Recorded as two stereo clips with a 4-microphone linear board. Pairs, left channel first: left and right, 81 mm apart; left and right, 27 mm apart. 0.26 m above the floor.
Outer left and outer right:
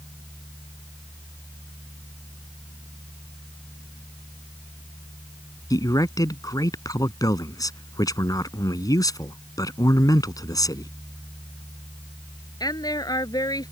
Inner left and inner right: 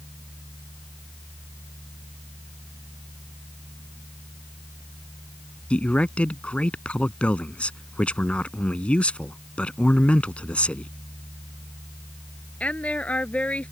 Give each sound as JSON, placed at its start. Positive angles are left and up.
{"t": 5.7, "sound": "a man speaking", "side_deg": 50}
{"t": 12.6, "sound": "a woman speaking", "side_deg": 55}